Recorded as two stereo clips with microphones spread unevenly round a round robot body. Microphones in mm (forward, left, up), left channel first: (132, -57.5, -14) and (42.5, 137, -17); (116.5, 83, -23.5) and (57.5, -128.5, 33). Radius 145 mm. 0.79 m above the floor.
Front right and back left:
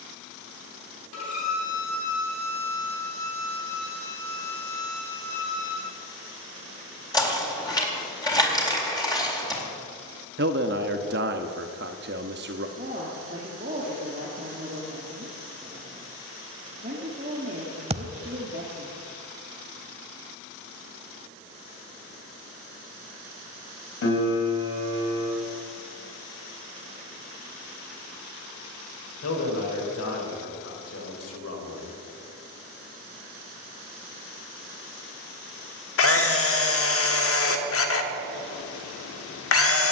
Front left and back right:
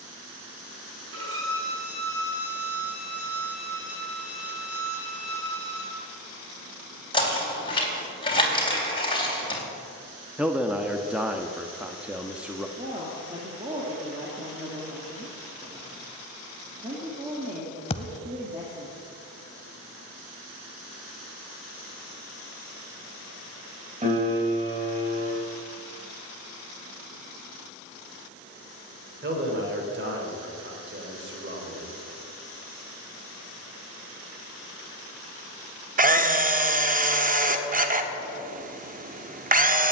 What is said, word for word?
Hilda and I are dying for a cocktail, Mister Ro- Well, take a board if you like my little company. twenty-four minutes in which to investigate. Hilda and I are dying for a cocktail, Mister Robert.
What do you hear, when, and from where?
1.1 s a violin: 85° right, 6 m
7.1 s knocking: 5° left, 4 m
10.4 s a man speaking: 160° left, 0.9 m
12.8 s a woman speaking: 175° left, 1.9 m
17.9 s a thud: 145° left, 0.6 m
24.0 s a piano: 45° right, 4 m
29.2 s a man speaking: 65° right, 4 m
36.0 s a camera shutter: 50° right, 1.4 m